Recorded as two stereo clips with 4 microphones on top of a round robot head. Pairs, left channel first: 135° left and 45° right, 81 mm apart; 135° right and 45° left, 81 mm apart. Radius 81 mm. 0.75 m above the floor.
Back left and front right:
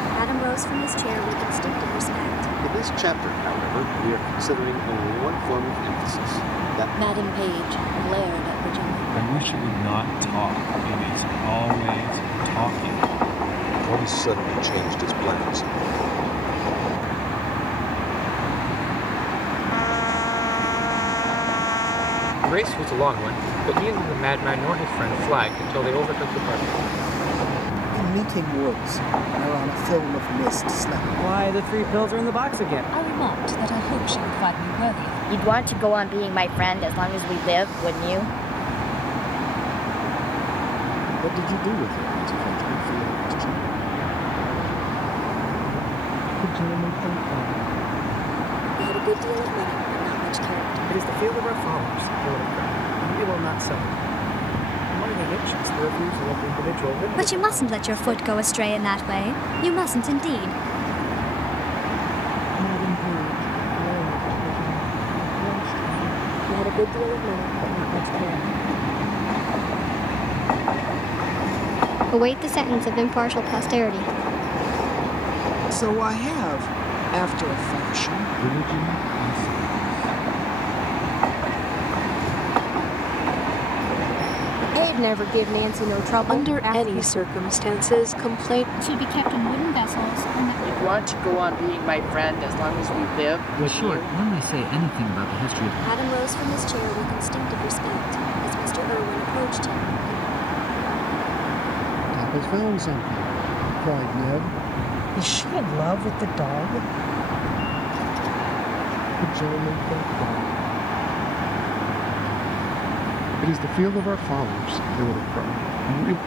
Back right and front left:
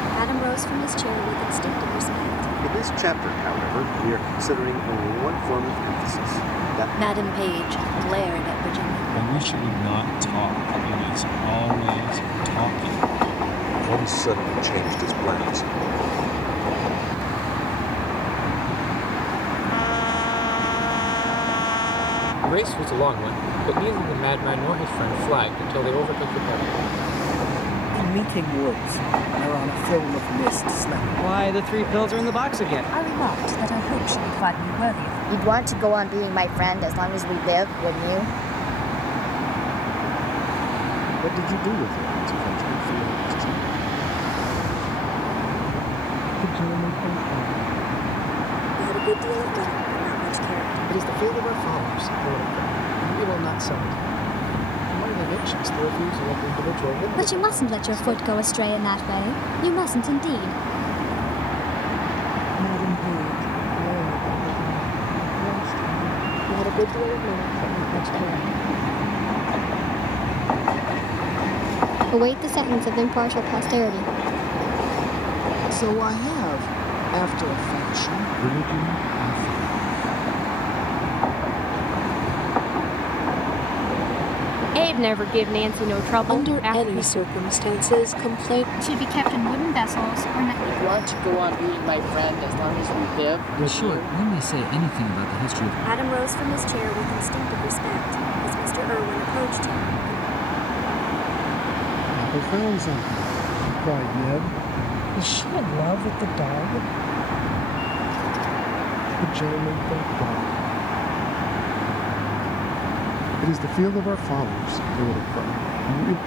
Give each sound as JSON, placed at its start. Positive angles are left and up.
{"t": 0.1, "sound": "a woman speaking", "azimuth_deg": 175}
{"t": 2.6, "sound": "a man speaking", "azimuth_deg": -10}
{"t": 7.0, "sound": "a woman speaking", "azimuth_deg": -45}
{"t": 9.1, "sound": "a man speaking", "azimuth_deg": -150}
{"t": 13.8, "sound": "a man speaking", "azimuth_deg": 175}
{"t": 19.7, "sound": "a trumpet", "azimuth_deg": -175}
{"t": 22.4, "sound": "a man speaking", "azimuth_deg": -120}
{"t": 27.9, "sound": "a man speaking", "azimuth_deg": -80}
{"t": 31.2, "sound": "a man speaking", "azimuth_deg": -55}
{"t": 32.9, "sound": "a woman speaking", "azimuth_deg": 165}
{"t": 35.3, "sound": "a woman speaking", "azimuth_deg": 70}
{"t": 41.2, "sound": "a man speaking", "azimuth_deg": 175}
{"t": 46.4, "sound": "a man speaking", "azimuth_deg": -135}
{"t": 48.8, "sound": "a woman speaking", "azimuth_deg": -80}
{"t": 50.9, "sound": "a man speaking", "azimuth_deg": -105}
{"t": 57.2, "sound": "a woman speaking", "azimuth_deg": -130}
{"t": 62.6, "sound": "a woman speaking", "azimuth_deg": 170}
{"t": 66.5, "sound": "a woman speaking", "azimuth_deg": -105}
{"t": 72.1, "sound": "a woman speaking", "azimuth_deg": 40}
{"t": 75.7, "sound": "a woman speaking", "azimuth_deg": -140}
{"t": 78.4, "sound": "a man speaking", "azimuth_deg": 155}
{"t": 84.8, "sound": "a woman speaking", "azimuth_deg": -25}
{"t": 86.3, "sound": "a woman speaking", "azimuth_deg": -145}
{"t": 88.8, "sound": "a woman speaking", "azimuth_deg": 140}
{"t": 90.6, "sound": "a woman speaking", "azimuth_deg": 35}
{"t": 93.6, "sound": "a man speaking", "azimuth_deg": -115}
{"t": 95.8, "sound": "a woman speaking", "azimuth_deg": 105}
{"t": 102.1, "sound": "a man speaking", "azimuth_deg": -80}
{"t": 105.2, "sound": "a woman speaking", "azimuth_deg": -130}
{"t": 109.2, "sound": "a man speaking", "azimuth_deg": 140}
{"t": 113.4, "sound": "a man speaking", "azimuth_deg": -115}